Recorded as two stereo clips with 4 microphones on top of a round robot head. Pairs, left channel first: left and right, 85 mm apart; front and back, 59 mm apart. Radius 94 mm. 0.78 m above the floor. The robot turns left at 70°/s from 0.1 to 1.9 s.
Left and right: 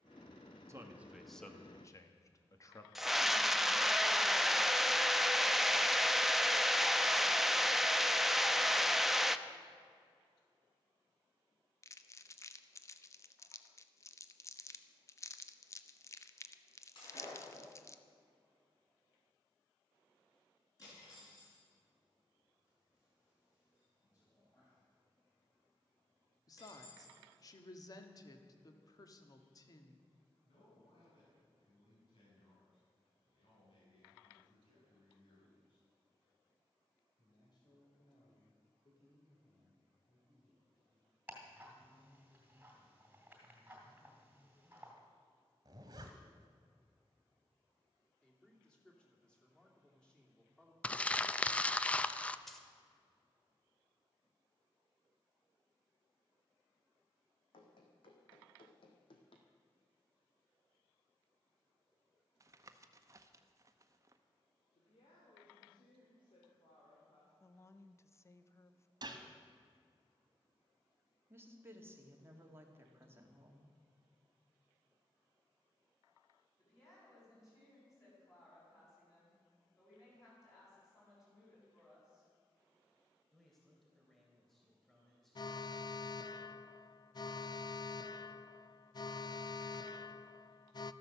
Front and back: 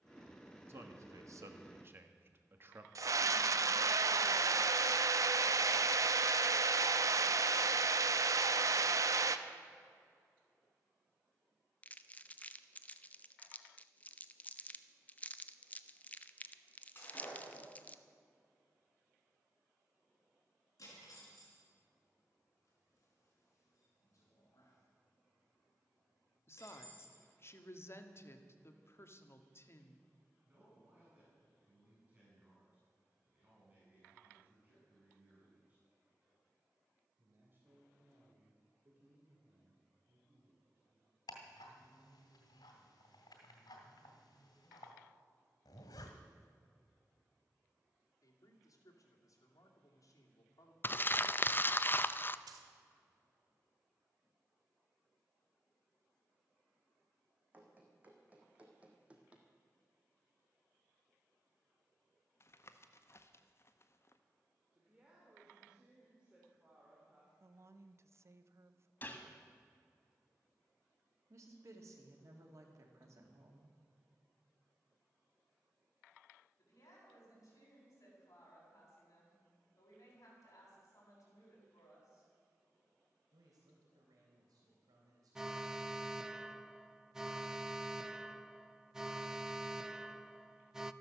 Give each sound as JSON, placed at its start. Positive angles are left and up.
{"t": 0.7, "sound": "a man speaking", "azimuth_deg": -140, "distance_m": 1.7}
{"t": 3.0, "sound": "a scream", "azimuth_deg": 180, "distance_m": 0.9}
{"t": 11.8, "sound": "crumpling", "azimuth_deg": 55, "distance_m": 0.8}
{"t": 16.9, "sound": "breaking glass", "azimuth_deg": 55, "distance_m": 6.0}
{"t": 20.8, "sound": "cutlery clinking", "azimuth_deg": 30, "distance_m": 5.5}
{"t": 26.5, "sound": "a woman speaking", "azimuth_deg": 40, "distance_m": 1.4}
{"t": 30.4, "sound": "a man speaking", "azimuth_deg": 115, "distance_m": 7.5}
{"t": 37.2, "sound": "a man speaking", "azimuth_deg": 125, "distance_m": 2.5}
{"t": 41.3, "sound": "ticking", "azimuth_deg": -15, "distance_m": 2.0}
{"t": 45.6, "sound": "a zipper", "azimuth_deg": -35, "distance_m": 1.6}
{"t": 48.2, "sound": "a man speaking", "azimuth_deg": 10, "distance_m": 2.5}
{"t": 50.8, "sound": "crumpling", "azimuth_deg": 25, "distance_m": 0.6}
{"t": 52.5, "sound": "a dropped coin", "azimuth_deg": 175, "distance_m": 1.6}
{"t": 57.5, "sound": "running footsteps", "azimuth_deg": 115, "distance_m": 3.0}
{"t": 62.4, "sound": "tapping", "azimuth_deg": -40, "distance_m": 0.8}
{"t": 64.7, "sound": "a woman speaking", "azimuth_deg": 105, "distance_m": 3.0}
{"t": 67.4, "sound": "a woman speaking", "azimuth_deg": 145, "distance_m": 0.9}
{"t": 69.0, "sound": "a gunshot", "azimuth_deg": -60, "distance_m": 1.6}
{"t": 71.3, "sound": "a woman speaking", "azimuth_deg": -150, "distance_m": 2.0}
{"t": 76.6, "sound": "a woman speaking", "azimuth_deg": 30, "distance_m": 7.5}
{"t": 83.3, "sound": "a man speaking", "azimuth_deg": 175, "distance_m": 3.5}
{"t": 85.3, "sound": "an alarm", "azimuth_deg": 100, "distance_m": 0.6}